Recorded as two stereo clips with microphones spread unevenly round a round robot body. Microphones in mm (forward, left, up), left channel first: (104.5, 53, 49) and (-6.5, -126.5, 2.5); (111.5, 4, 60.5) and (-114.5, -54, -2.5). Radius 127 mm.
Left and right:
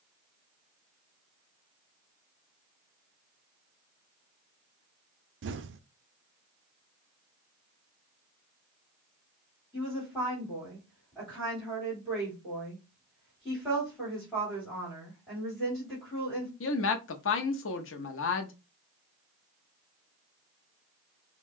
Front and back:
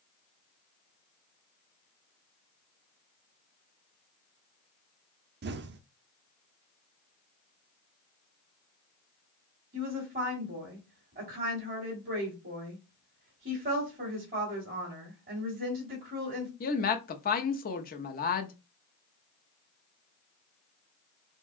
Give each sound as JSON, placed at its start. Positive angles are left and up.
{"t": 5.4, "sound": "an explosion", "azimuth_deg": -135, "distance_m": 0.5}
{"t": 9.7, "sound": "a woman speaking", "azimuth_deg": 155, "distance_m": 2.5}
{"t": 16.6, "sound": "a woman speaking", "azimuth_deg": 70, "distance_m": 0.8}